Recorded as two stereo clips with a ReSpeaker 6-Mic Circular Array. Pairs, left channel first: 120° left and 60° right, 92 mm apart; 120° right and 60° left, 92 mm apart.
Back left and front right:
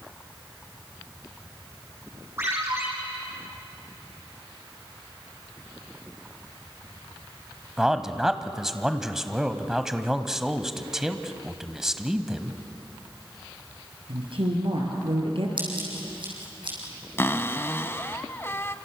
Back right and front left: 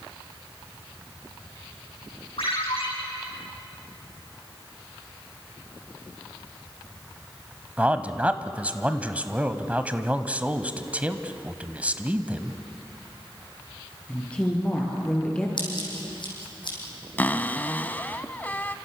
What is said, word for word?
God did not put this wondrous world about your young souls to tempt or to mislead them. And King Mark will get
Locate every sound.
2.4 s a ringtone: 120° right, 6 m
7.8 s a man speaking: 20° left, 1.0 m
14.1 s a woman speaking: 45° right, 4 m
15.6 s scissors: 90° right, 6.5 m
17.2 s a cupboard door: 175° left, 0.8 m